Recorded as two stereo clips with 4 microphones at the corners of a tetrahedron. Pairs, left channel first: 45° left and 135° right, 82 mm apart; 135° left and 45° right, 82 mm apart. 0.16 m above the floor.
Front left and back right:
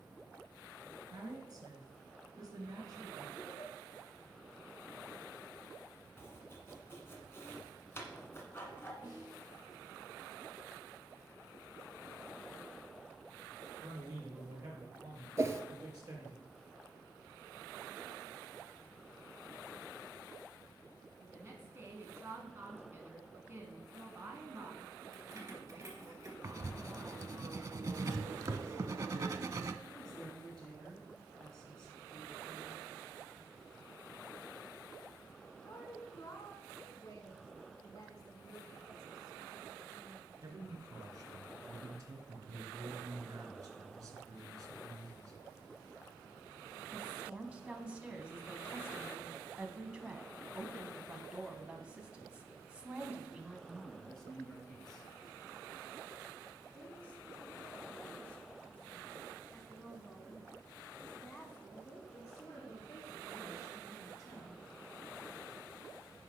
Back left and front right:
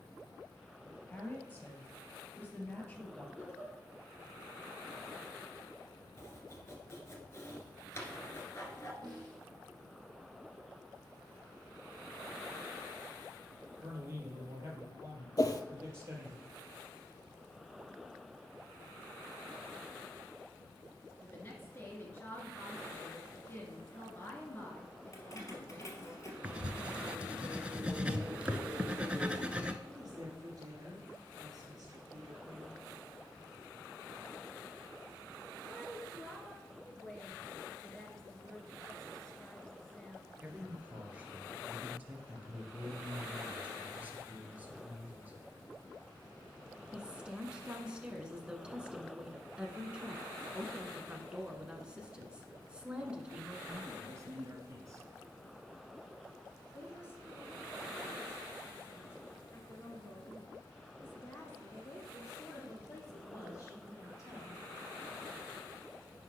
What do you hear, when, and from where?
1.1 s a woman speaking: 160° right, 3 m
3.4 s a giggle: 85° left, 4.5 m
6.2 s chopping: 95° left, 1.9 m
9.0 s a snare drum: 85° right, 4 m
13.8 s a man speaking: 100° right, 3.5 m
15.4 s a whoosh: 175° left, 0.8 m
21.2 s a woman speaking: straight behind, 2 m
25.1 s keys jangling: straight behind, 2 m
26.4 s writing: 115° right, 0.6 m
29.9 s a woman speaking: 40° right, 1.9 m
35.6 s a woman speaking: 55° left, 1.5 m
40.4 s a man speaking: 110° right, 1.9 m
46.9 s a woman speaking: 100° right, 1.1 m
53.7 s a man speaking: 35° right, 1.7 m
56.7 s a woman speaking: 105° left, 1.5 m
62.1 s a woman speaking: 90° left, 4 m